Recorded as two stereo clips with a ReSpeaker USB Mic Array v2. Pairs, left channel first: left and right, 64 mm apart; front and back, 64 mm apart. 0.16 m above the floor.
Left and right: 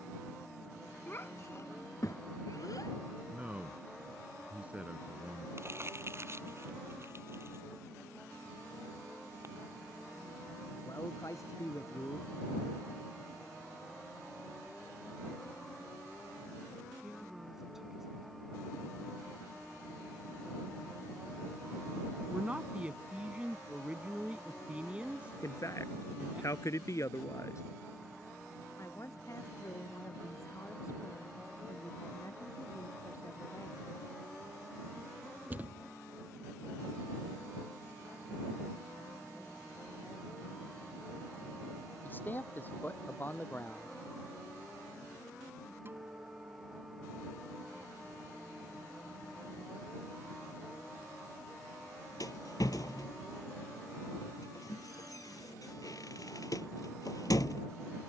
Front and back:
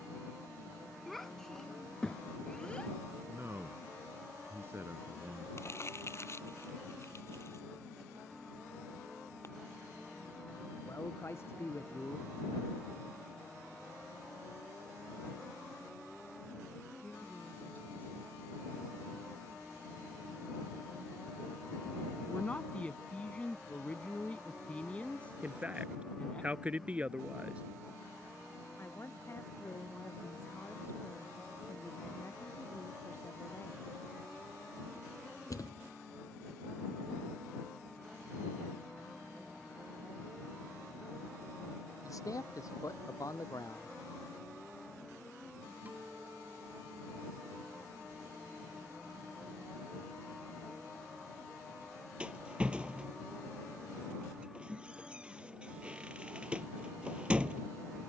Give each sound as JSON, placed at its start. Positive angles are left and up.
{"t": 1.1, "sound": "a child speaking", "azimuth_deg": 90}
{"t": 3.3, "sound": "a man speaking", "azimuth_deg": -150}
{"t": 5.6, "sound": "crumpling", "azimuth_deg": -45}
{"t": 10.8, "sound": "a man speaking", "azimuth_deg": 50}
{"t": 17.0, "sound": "a woman speaking", "azimuth_deg": -10}
{"t": 22.3, "sound": "a man speaking", "azimuth_deg": -40}
{"t": 25.4, "sound": "a man speaking", "azimuth_deg": 115}
{"t": 28.8, "sound": "a woman speaking", "azimuth_deg": 50}
{"t": 35.5, "sound": "a thud", "azimuth_deg": -25}
{"t": 42.0, "sound": "a man speaking", "azimuth_deg": 30}
{"t": 45.9, "sound": "a guitar", "azimuth_deg": -125}
{"t": 52.2, "sound": "a rattle", "azimuth_deg": 110}